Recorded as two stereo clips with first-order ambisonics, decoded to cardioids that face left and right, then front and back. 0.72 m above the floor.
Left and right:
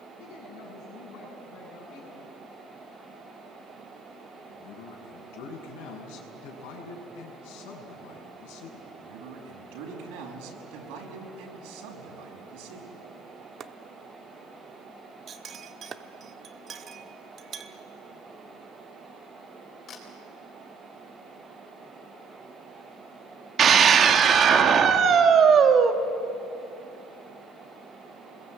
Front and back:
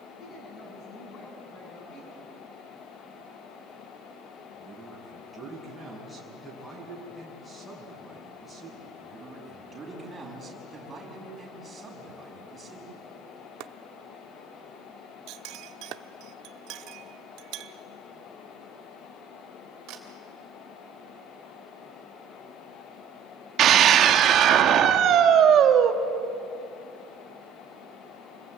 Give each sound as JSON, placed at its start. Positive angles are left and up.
{"t": 0.2, "sound": "a woman speaking", "azimuth_deg": 60, "distance_m": 7.0}
{"t": 4.5, "sound": "a man speaking", "azimuth_deg": 85, "distance_m": 5.5}
{"t": 8.9, "sound": "a man speaking", "azimuth_deg": -105, "distance_m": 5.0}
{"t": 13.6, "sound": "chopping", "azimuth_deg": -150, "distance_m": 0.8}
{"t": 15.3, "sound": "a clink", "azimuth_deg": -150, "distance_m": 1.2}
{"t": 19.9, "sound": "a camera shutter", "azimuth_deg": 150, "distance_m": 4.0}
{"t": 23.6, "sound": "a scream", "azimuth_deg": -145, "distance_m": 1.5}